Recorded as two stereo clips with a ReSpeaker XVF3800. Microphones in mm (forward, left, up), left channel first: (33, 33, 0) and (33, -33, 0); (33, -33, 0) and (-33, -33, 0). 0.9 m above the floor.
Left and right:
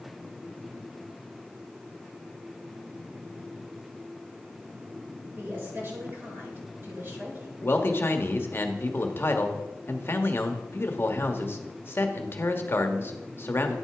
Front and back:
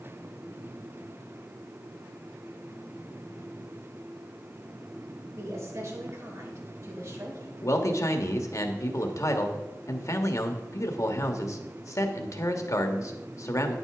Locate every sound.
5.4 s a woman speaking: 145° right, 4 m
7.6 s a man speaking: 35° left, 1.2 m